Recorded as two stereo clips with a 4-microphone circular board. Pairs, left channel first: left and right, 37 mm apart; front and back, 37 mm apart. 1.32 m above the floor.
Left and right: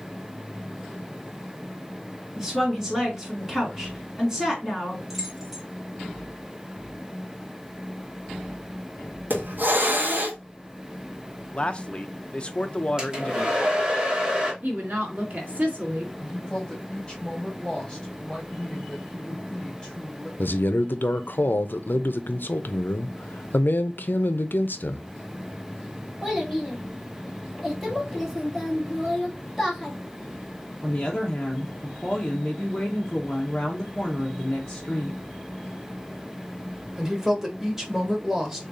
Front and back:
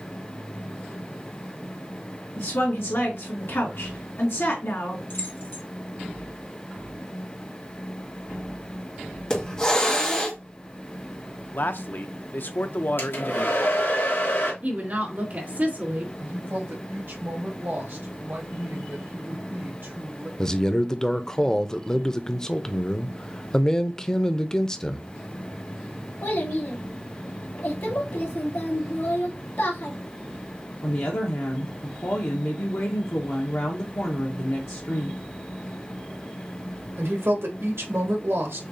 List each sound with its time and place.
2.4 s a woman speaking: 15° right, 2.5 m
5.1 s keys jangling: 5° right, 1.7 m
9.3 s a hiss: 70° right, 0.9 m
11.5 s a man speaking: 30° left, 0.5 m
13.0 s a hair dryer: 25° right, 1.3 m
14.6 s a woman speaking: 135° right, 3 m
16.2 s a woman speaking: 175° left, 1.1 m
20.4 s a man speaking: 75° left, 0.5 m
26.2 s a child speaking: 10° right, 1.7 m
30.8 s a woman speaking: 15° left, 0.9 m
37.0 s a woman speaking: 170° right, 1.3 m